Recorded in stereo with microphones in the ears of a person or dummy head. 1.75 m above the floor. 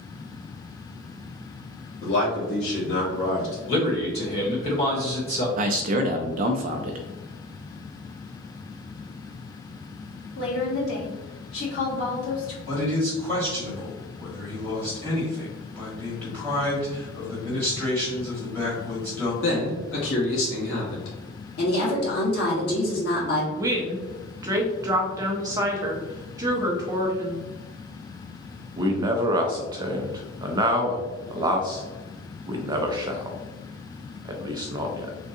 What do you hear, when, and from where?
2.0 s a man speaking: 70° left (ahead or behind), 1.3 m; by 3.6 s 85° left, 2.5 m
3.7 s a man speaking: 40° left (ahead or behind), 0.9 m
5.6 s a man speaking: 50° right (ahead or behind), 0.5 m
10.3 s a woman speaking: 75° left (ahead or behind), 1.9 m
12.7 s a man speaking: 10° left (ahead or behind), 1.6 m
19.4 s a man speaking: 75° left (ahead or behind), 1.1 m
21.6 s a woman speaking: 65° left (ahead or behind), 1.3 m
23.6 s a woman speaking: 20° right (ahead or behind), 0.7 m
28.8 s a man speaking: 20° right (ahead or behind), 0.5 m